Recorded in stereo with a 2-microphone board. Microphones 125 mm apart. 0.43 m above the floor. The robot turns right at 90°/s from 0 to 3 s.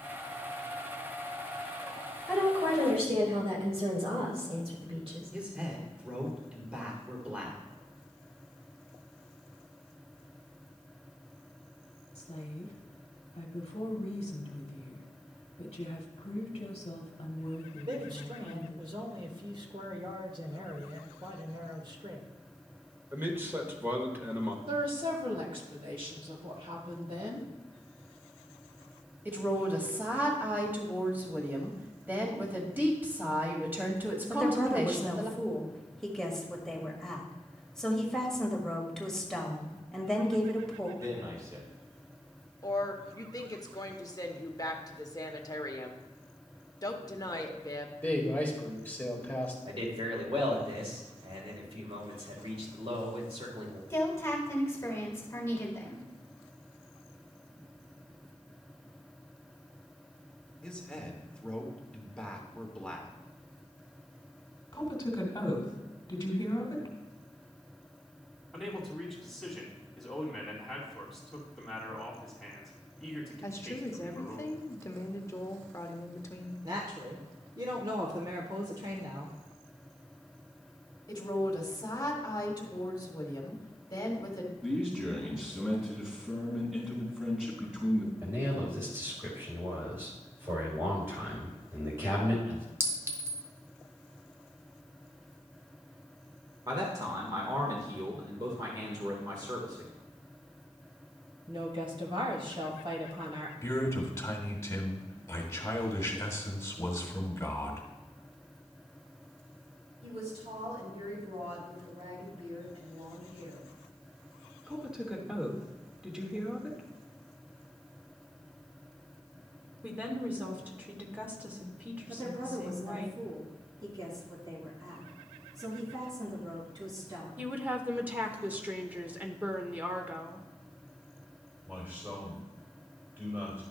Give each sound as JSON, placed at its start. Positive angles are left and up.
{"t": 2.3, "sound": "a woman speaking", "azimuth_deg": 180, "distance_m": 1.7}
{"t": 5.3, "sound": "a man speaking", "side_deg": -10, "distance_m": 1.8}
{"t": 12.2, "sound": "a woman speaking", "side_deg": 50, "distance_m": 1.1}
{"t": 17.8, "sound": "a man speaking", "side_deg": -40, "distance_m": 1.3}
{"t": 23.1, "sound": "a man speaking", "side_deg": -20, "distance_m": 1.3}
{"t": 24.7, "sound": "a woman speaking", "side_deg": -45, "distance_m": 2.5}
{"t": 29.2, "sound": "a woman speaking", "side_deg": -15, "distance_m": 1.9}
{"t": 34.3, "sound": "a woman speaking", "side_deg": 5, "distance_m": 1.6}
{"t": 41.0, "sound": "a man speaking", "side_deg": -30, "distance_m": 2.5}
{"t": 42.6, "sound": "a woman speaking", "side_deg": 30, "distance_m": 0.8}
{"t": 48.0, "sound": "a man speaking", "side_deg": 15, "distance_m": 1.6}
{"t": 49.6, "sound": "a man speaking", "side_deg": -50, "distance_m": 1.9}
{"t": 53.9, "sound": "a woman speaking", "side_deg": 20, "distance_m": 1.4}
{"t": 60.6, "sound": "a man speaking", "side_deg": 5, "distance_m": 1.2}
{"t": 64.7, "sound": "a woman speaking", "side_deg": 25, "distance_m": 2.5}
{"t": 68.5, "sound": "a man speaking", "side_deg": 0, "distance_m": 2.0}
{"t": 73.4, "sound": "a woman speaking", "side_deg": 20, "distance_m": 0.8}
{"t": 76.6, "sound": "a woman speaking", "side_deg": -35, "distance_m": 0.9}
{"t": 81.1, "sound": "a woman speaking", "side_deg": 30, "distance_m": 1.4}
{"t": 84.6, "sound": "a man speaking", "side_deg": -5, "distance_m": 3.5}
{"t": 88.2, "sound": "a man speaking", "side_deg": -20, "distance_m": 2.0}
{"t": 92.8, "sound": "a clink", "side_deg": -20, "distance_m": 1.1}
{"t": 96.7, "sound": "a man speaking", "side_deg": -30, "distance_m": 1.2}
{"t": 101.5, "sound": "a woman speaking", "side_deg": -40, "distance_m": 2.0}
{"t": 103.6, "sound": "a man speaking", "side_deg": 20, "distance_m": 1.6}
{"t": 110.0, "sound": "a woman speaking", "side_deg": -60, "distance_m": 2.5}
{"t": 114.7, "sound": "a woman speaking", "side_deg": -5, "distance_m": 1.2}
{"t": 119.8, "sound": "a woman speaking", "side_deg": -15, "distance_m": 1.3}
{"t": 122.1, "sound": "a woman speaking", "side_deg": -35, "distance_m": 3.5}
{"t": 127.4, "sound": "a woman speaking", "side_deg": -15, "distance_m": 0.8}
{"t": 131.7, "sound": "a man speaking", "side_deg": -15, "distance_m": 3.5}